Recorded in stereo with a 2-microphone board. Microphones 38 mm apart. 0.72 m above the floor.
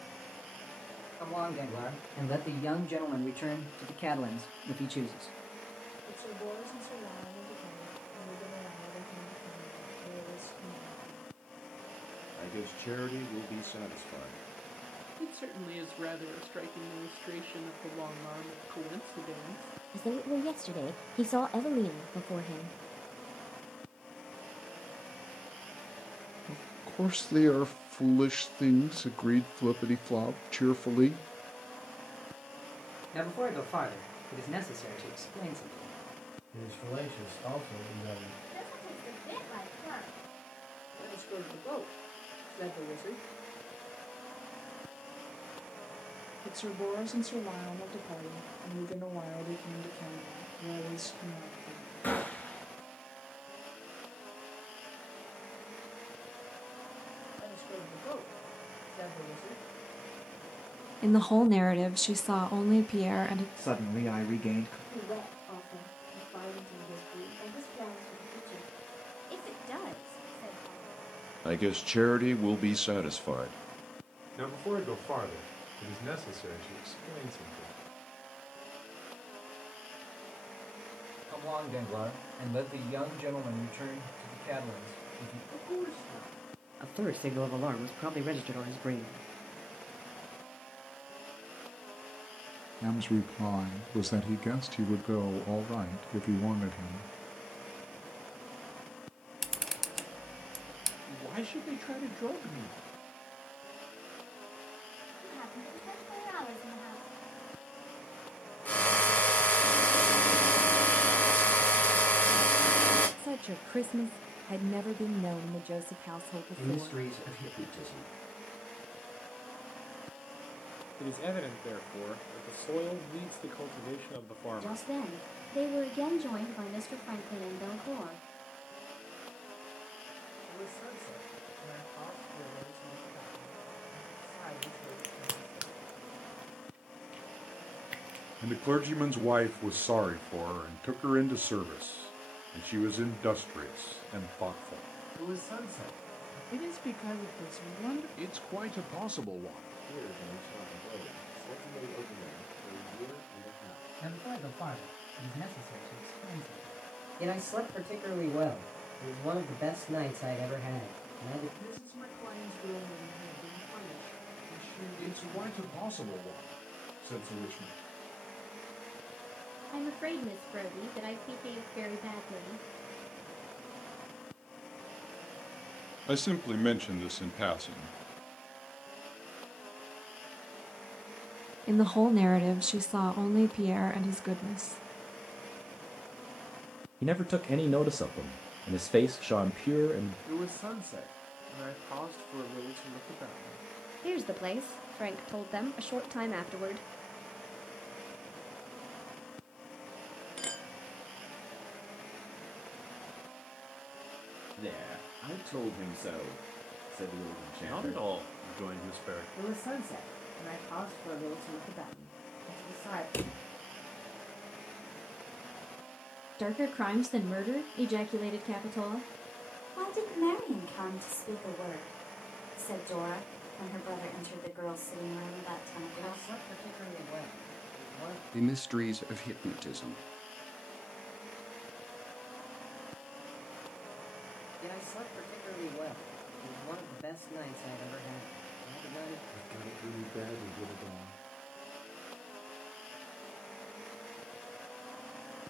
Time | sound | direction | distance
1.2 | a man speaking | 60° left (ahead or behind) | 4 m
6.0 | a woman speaking | 75° left (ahead or behind) | 2.5 m
12.4 | a man speaking | 65° left (ahead or behind) | 1.0 m
15.2 | a woman speaking | 40° right (ahead or behind) | 1.0 m
19.9 | a woman speaking | 20° left (ahead or behind) | 0.6 m
26.5 | a man speaking | 15° left (ahead or behind) | 0.5 m
33.1 | a man speaking | 15° left (ahead or behind) | 2.5 m
36.5 | a man speaking | 75° left (ahead or behind) | 3.5 m
38.4 | a woman speaking | 70° left (ahead or behind) | 3.5 m
41.0 | a woman speaking | 75° left (ahead or behind) | 1.8 m
46.4 | a woman speaking | 10° left (ahead or behind) | 1.6 m
52.0 | a gunshot | 45° left (ahead or behind) | 1.6 m
57.4 | a woman speaking | 60° left (ahead or behind) | 3 m
61.0 | a woman speaking | 5° left (ahead or behind) | 0.8 m
63.6 | a man speaking | 30° left (ahead or behind) | 1.1 m
64.9 | a woman speaking | 65° left (ahead or behind) | 3 m
69.3 | a woman speaking | 20° left (ahead or behind) | 1.5 m
71.5 | a man speaking | 15° right (ahead or behind) | 0.7 m
74.4 | a man speaking | 10° right (ahead or behind) | 2.5 m
81.3 | a man speaking | 50° right (ahead or behind) | 2.5 m
85.5 | a woman speaking | 70° left (ahead or behind) | 1.6 m
86.8 | a man speaking | 40° right (ahead or behind) | 0.8 m
92.8 | a man speaking | centre (ahead or behind) | 0.8 m
99.4 | a camera shutter | 5° left (ahead or behind) | 0.8 m
101.1 | a man speaking | 25° right (ahead or behind) | 1.5 m
105.2 | a woman speaking | 50° left (ahead or behind) | 4 m
108.7 | a drill | 45° left (ahead or behind) | 3 m
113.2 | a woman speaking | 45° right (ahead or behind) | 0.7 m
116.6 | a man speaking | 50° left (ahead or behind) | 3.5 m
121.0 | a man speaking | 40° left (ahead or behind) | 0.9 m
124.6 | a woman speaking | 5° left (ahead or behind) | 1.5 m
130.5 | a man speaking | 70° left (ahead or behind) | 3.5 m
134.6 | a crack | 35° right (ahead or behind) | 0.7 m
138.4 | a man speaking | 50° right (ahead or behind) | 0.9 m
145.2 | a man speaking | 35° right (ahead or behind) | 3.5 m
146.5 | a woman speaking | 15° left (ahead or behind) | 0.9 m
148.2 | a man speaking | 30° right (ahead or behind) | 0.6 m
149.9 | a man speaking | 70° left (ahead or behind) | 3 m
154.0 | a man speaking | 65° left (ahead or behind) | 4 m
157.2 | a man speaking | 65° right (ahead or behind) | 2.5 m
161.6 | a woman speaking | 55° left (ahead or behind) | 4 m
165.0 | a man speaking | 55° left (ahead or behind) | 3.5 m
169.7 | a woman speaking | 40° right (ahead or behind) | 1.2 m
176.1 | a man speaking | 5° left (ahead or behind) | 0.7 m
181.7 | a woman speaking | 20° right (ahead or behind) | 0.6 m
187.0 | a man speaking | 5° right (ahead or behind) | 0.6 m
190.3 | a man speaking | 45° right (ahead or behind) | 1.0 m
194.0 | a woman speaking | 30° right (ahead or behind) | 0.7 m
200.4 | a clink | 15° left (ahead or behind) | 1.4 m
204.6 | a man speaking | 40° right (ahead or behind) | 1.4 m
207.7 | a man speaking | 45° right (ahead or behind) | 1.2 m
209.4 | a man speaking | 40° left (ahead or behind) | 1.3 m
213.1 | a drawer | 55° left (ahead or behind) | 0.6 m
216.4 | a woman speaking | 15° right (ahead or behind) | 1.0 m
219.8 | a woman speaking | 65° left (ahead or behind) | 3.5 m
225.9 | a man speaking | 45° left (ahead or behind) | 3 m
228.3 | a man speaking | 5° right (ahead or behind) | 0.8 m
234.6 | a man speaking | 50° left (ahead or behind) | 1.5 m
239.3 | a man speaking | 45° right (ahead or behind) | 1.4 m